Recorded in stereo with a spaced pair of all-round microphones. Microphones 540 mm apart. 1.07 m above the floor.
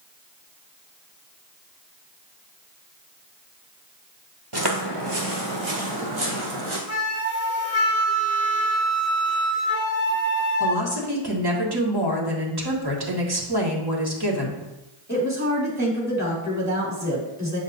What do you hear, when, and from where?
4.5 s footsteps: 45° right (ahead or behind), 1.5 m; by 6.8 s 65° right (ahead or behind), 2.5 m
6.9 s a flute: 20° right (ahead or behind), 2.5 m
10.6 s a woman speaking: 45° right (ahead or behind), 2 m
15.1 s a woman speaking: 30° right (ahead or behind), 3 m